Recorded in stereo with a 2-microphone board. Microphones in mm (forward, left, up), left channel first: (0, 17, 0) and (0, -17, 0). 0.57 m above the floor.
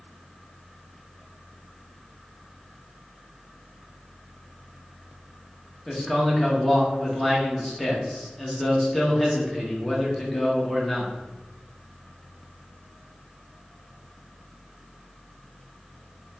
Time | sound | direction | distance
5.9 | a man speaking | 10° left (ahead or behind) | 0.6 m